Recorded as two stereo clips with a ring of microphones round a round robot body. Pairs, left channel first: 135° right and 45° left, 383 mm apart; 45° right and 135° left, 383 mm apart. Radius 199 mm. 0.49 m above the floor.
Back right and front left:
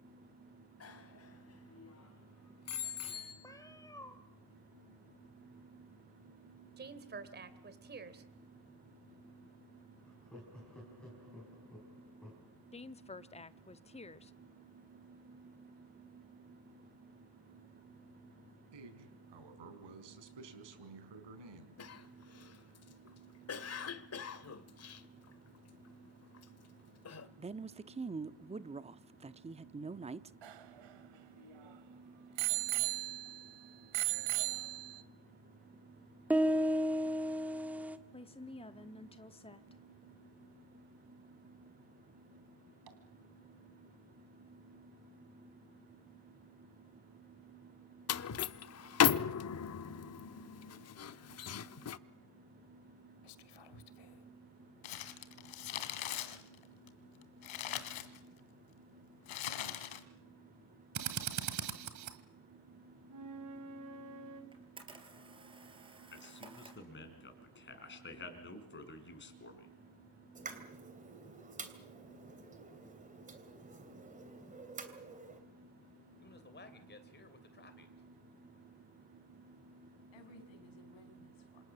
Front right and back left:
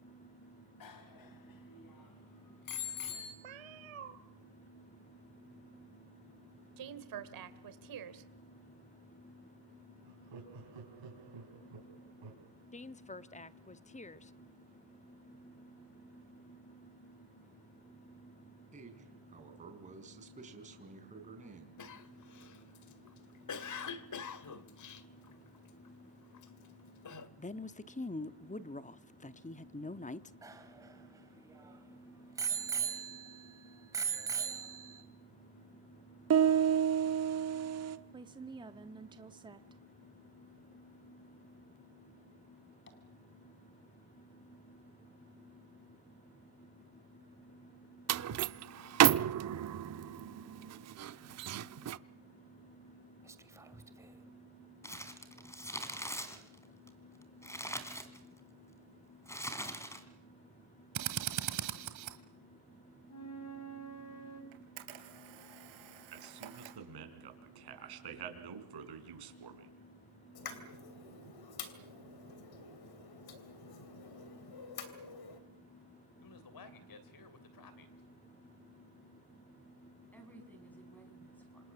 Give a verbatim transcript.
Jane's first act was tears. Jane's first act was tears. He, however, was suspicious when he heard her name. Then was the king wood wroth that he had no knight. Place in the oven until set. They had no further use for me. As soon as the wagon gets here with the trappings. Everything is in readiness, Father.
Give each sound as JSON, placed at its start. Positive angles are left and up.
{"t": 0.8, "sound": "a bicycle bell", "azimuth_deg": -80, "distance_m": 2.5}
{"t": 3.4, "sound": "a cat meowing", "azimuth_deg": 145, "distance_m": 1.6}
{"t": 6.8, "sound": "a woman speaking", "azimuth_deg": 105, "distance_m": 2.5}
{"t": 10.0, "sound": "laughter", "azimuth_deg": 135, "distance_m": 5.0}
{"t": 12.7, "sound": "a woman speaking", "azimuth_deg": -85, "distance_m": 0.7}
{"t": 18.7, "sound": "a man speaking", "azimuth_deg": 65, "distance_m": 4.5}
{"t": 21.8, "sound": "a cough", "azimuth_deg": -85, "distance_m": 1.7}
{"t": 27.4, "sound": "a woman speaking", "azimuth_deg": -5, "distance_m": 0.7}
{"t": 30.4, "sound": "a bicycle bell", "azimuth_deg": 55, "distance_m": 2.0}
{"t": 36.3, "sound": "a piano", "azimuth_deg": 130, "distance_m": 1.3}
{"t": 38.1, "sound": "a woman speaking", "azimuth_deg": -175, "distance_m": 1.0}
{"t": 42.9, "sound": "tapping", "azimuth_deg": 15, "distance_m": 3.0}
{"t": 48.1, "sound": "a door slam", "azimuth_deg": 180, "distance_m": 0.7}
{"t": 53.2, "sound": "whispering", "azimuth_deg": -145, "distance_m": 2.0}
{"t": 54.8, "sound": "crumpling", "azimuth_deg": -130, "distance_m": 1.9}
{"t": 61.0, "sound": "a drill", "azimuth_deg": 90, "distance_m": 2.0}
{"t": 63.1, "sound": "a flute", "azimuth_deg": 0, "distance_m": 5.0}
{"t": 64.5, "sound": "a camera shutter", "azimuth_deg": 120, "distance_m": 3.0}
{"t": 66.1, "sound": "a man speaking", "azimuth_deg": 165, "distance_m": 4.5}
{"t": 70.3, "sound": "a pop", "azimuth_deg": -25, "distance_m": 3.0}
{"t": 76.2, "sound": "a man speaking", "azimuth_deg": -75, "distance_m": 3.0}
{"t": 80.1, "sound": "a woman speaking", "azimuth_deg": -130, "distance_m": 5.5}